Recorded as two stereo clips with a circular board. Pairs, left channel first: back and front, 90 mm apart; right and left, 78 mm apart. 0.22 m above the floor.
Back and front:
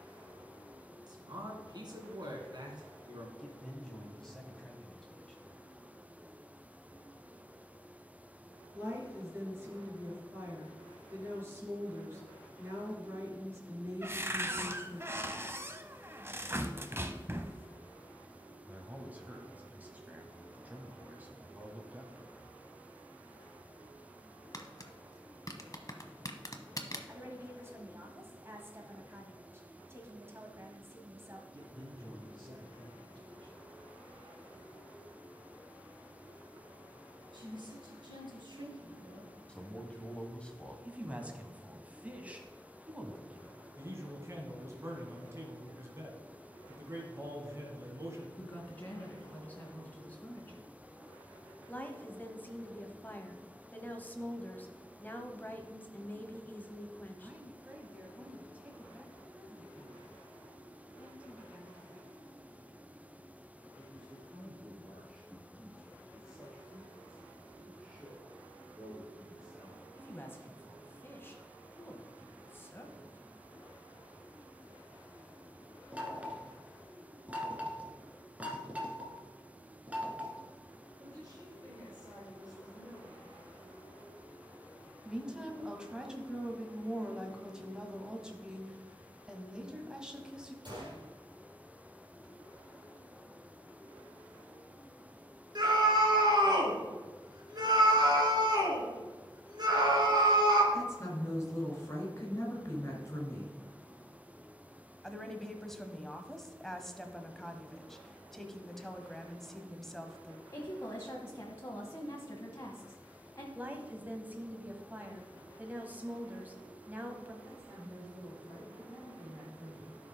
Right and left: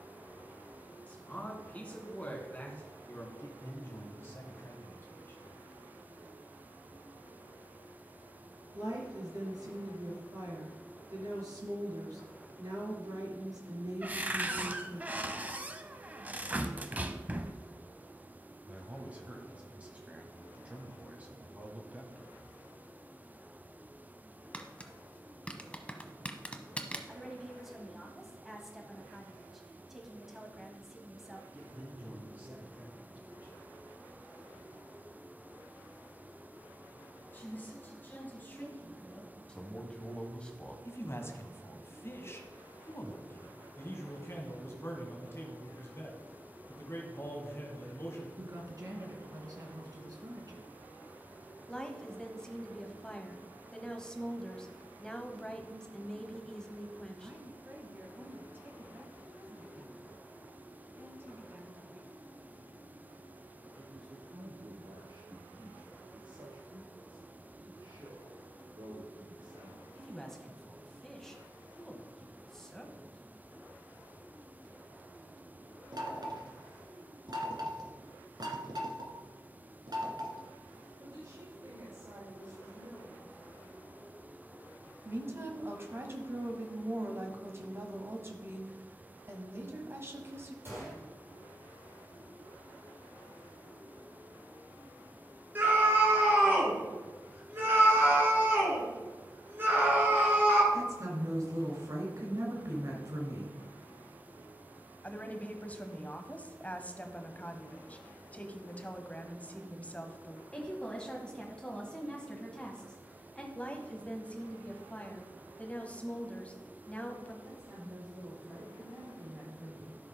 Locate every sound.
1.1 s a man speaking: 20° right, 2.5 m
3.4 s a man speaking: 105° right, 1.2 m
8.7 s a woman speaking: 60° left, 3.5 m
14.0 s a cupboard door: 35° left, 0.6 m
18.6 s a man speaking: 45° left, 1.6 m
24.5 s tapping: 155° right, 0.9 m
27.1 s a woman speaking: 5° left, 1.7 m
31.5 s a man speaking: 25° left, 3 m
37.3 s a woman speaking: 25° right, 4 m
39.5 s a man speaking: 130° right, 1.5 m
40.9 s a man speaking: 65° right, 1.3 m
43.8 s a man speaking: 50° right, 1.9 m
48.4 s a woman speaking: 110° left, 2.5 m
51.7 s a woman speaking: 155° right, 1.0 m
57.2 s a woman speaking: 60° left, 1.0 m
63.8 s a man speaking: 85° left, 3.5 m
70.0 s a man speaking: 165° right, 1.5 m
75.9 s knocking: 75° left, 1.6 m
81.0 s a woman speaking: 115° left, 4 m
85.0 s a woman speaking: 75° left, 1.5 m
90.7 s a gunshot: 30° left, 4 m
95.5 s a scream: 30° left, 3 m
100.7 s a woman speaking: 125° left, 3.5 m
105.0 s a woman speaking: 100° right, 1.0 m
110.5 s a woman speaking: 160° right, 1.3 m
113.5 s a woman speaking: 45° right, 1.4 m
117.4 s a woman speaking: 55° left, 5 m